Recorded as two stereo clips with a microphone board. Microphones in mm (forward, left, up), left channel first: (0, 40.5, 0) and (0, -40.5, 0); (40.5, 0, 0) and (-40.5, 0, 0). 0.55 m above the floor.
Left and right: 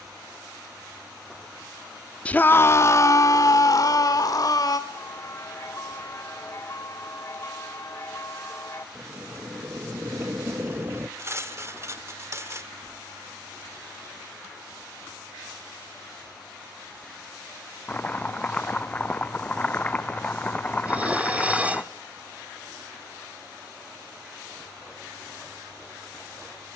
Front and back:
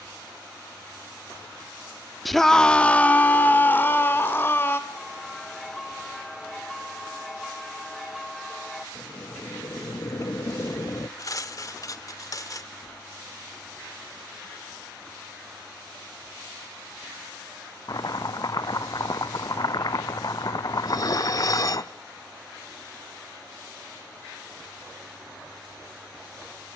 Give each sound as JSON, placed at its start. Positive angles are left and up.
{"t": 2.2, "sound": "a scream", "azimuth_deg": 90, "distance_m": 0.6}
{"t": 4.9, "sound": "a bell", "azimuth_deg": 85, "distance_m": 1.3}
{"t": 8.9, "sound": "boiling", "azimuth_deg": -40, "distance_m": 0.8}
{"t": 11.2, "sound": "cutlery clinking", "azimuth_deg": -40, "distance_m": 0.7}
{"t": 17.9, "sound": "chopping", "azimuth_deg": 25, "distance_m": 0.7}
{"t": 20.8, "sound": "dishes clattering", "azimuth_deg": -20, "distance_m": 0.9}